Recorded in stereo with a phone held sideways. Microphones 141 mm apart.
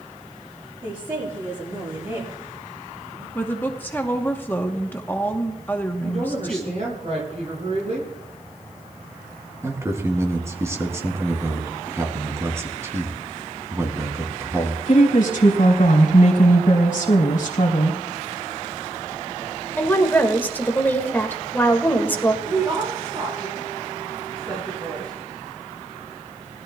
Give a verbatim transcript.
They say he is a millionaire. But the books have overflowed into all other rooms, too. I don't understand, cried Peter hurriedly. After a few minutes, he said something about having a glass of tea. He went back up the hall. Peter was too far gone to make any very serious struggle. And one grows to the belief that while women spoke...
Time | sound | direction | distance
0.8 | a woman speaking | 30° right (ahead or behind) | 7 m
3.4 | a woman speaking | 15° left (ahead or behind) | 1.0 m
6.0 | a man speaking | 50° right (ahead or behind) | 5 m
9.6 | a man speaking | 20° right (ahead or behind) | 2.5 m
14.9 | a woman speaking | 75° left (ahead or behind) | 3.5 m
19.8 | a woman speaking | 15° left (ahead or behind) | 1.8 m
22.4 | a woman speaking | 35° right (ahead or behind) | 4.5 m